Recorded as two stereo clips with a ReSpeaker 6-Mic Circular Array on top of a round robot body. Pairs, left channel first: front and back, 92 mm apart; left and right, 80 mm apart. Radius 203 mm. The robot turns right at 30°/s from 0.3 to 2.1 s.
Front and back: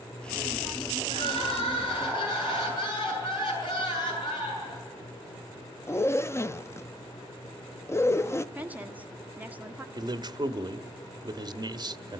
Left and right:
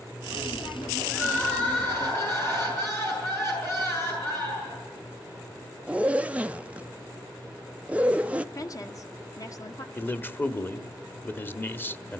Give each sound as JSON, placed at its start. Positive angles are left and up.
{"t": 1.1, "sound": "crying", "azimuth_deg": 5, "distance_m": 8.0}
{"t": 5.9, "sound": "a zipper", "azimuth_deg": -30, "distance_m": 0.7}
{"t": 8.6, "sound": "a woman speaking", "azimuth_deg": 115, "distance_m": 1.8}
{"t": 9.9, "sound": "a man speaking", "azimuth_deg": 150, "distance_m": 1.3}